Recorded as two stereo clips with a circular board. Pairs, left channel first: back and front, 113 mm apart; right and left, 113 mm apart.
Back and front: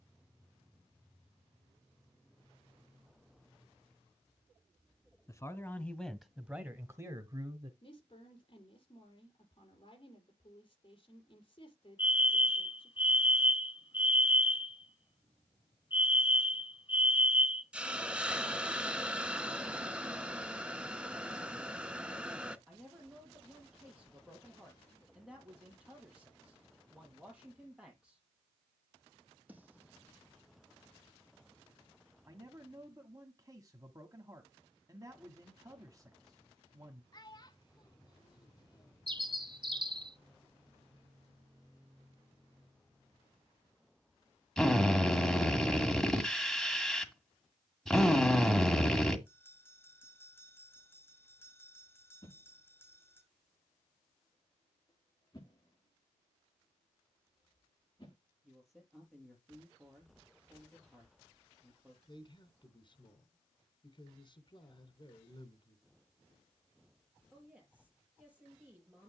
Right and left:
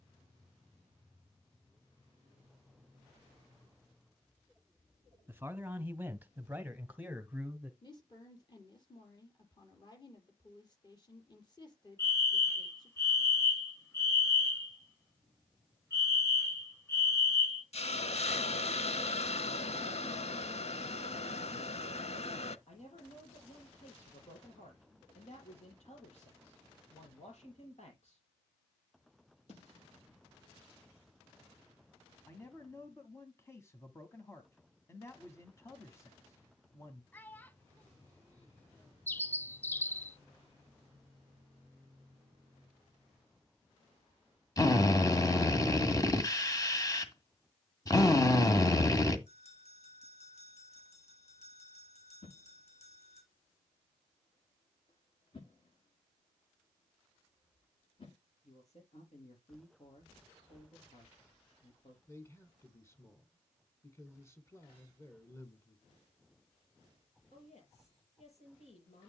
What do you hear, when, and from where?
5.3 s a man speaking: 145° left, 1.2 m; by 7.7 s 15° left, 1.4 m
7.8 s a woman speaking: 140° right, 6 m
12.0 s a fire alarm: 150° right, 4.5 m
17.7 s a hiss: 80° right, 0.6 m
22.7 s a man speaking: 85° right, 7 m
29.5 s a snare drum: 75° right, 6.5 m
32.3 s a man speaking: 40° right, 1.4 m
37.1 s a child speaking: 155° right, 0.8 m
39.1 s a bird: 25° right, 0.6 m
44.6 s a drill: 100° right, 1.8 m
49.3 s a bell: 110° right, 3 m
52.2 s a whoosh: 125° right, 8.5 m
58.4 s a man speaking: 90° right, 5.5 m
62.1 s a man speaking: 150° right, 2 m
67.3 s a woman speaking: 80° right, 6.5 m